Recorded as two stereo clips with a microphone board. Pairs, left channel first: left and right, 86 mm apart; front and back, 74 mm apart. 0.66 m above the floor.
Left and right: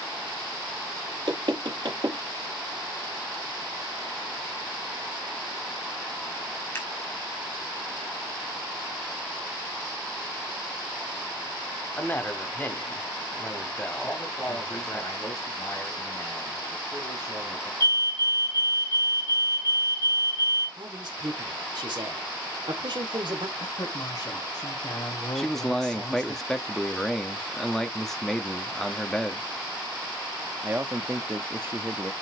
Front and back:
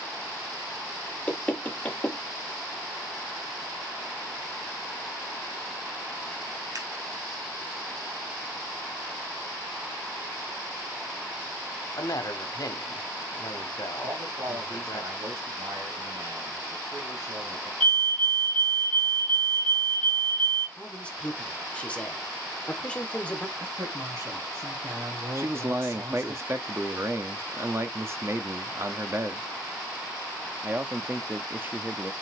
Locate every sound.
1.3 s knocking: 70° right, 1.8 m
6.8 s scissors: 150° left, 2.5 m
12.0 s a woman speaking: 20° left, 1.5 m
14.0 s a man speaking: 165° left, 3.5 m
17.8 s a fire alarm: 75° right, 3.5 m
20.8 s a man speaking: 75° right, 1.9 m
23.6 s a man speaking: 130° left, 4 m
25.4 s a man speaking: 175° left, 1.1 m
30.6 s a man speaking: 135° right, 0.8 m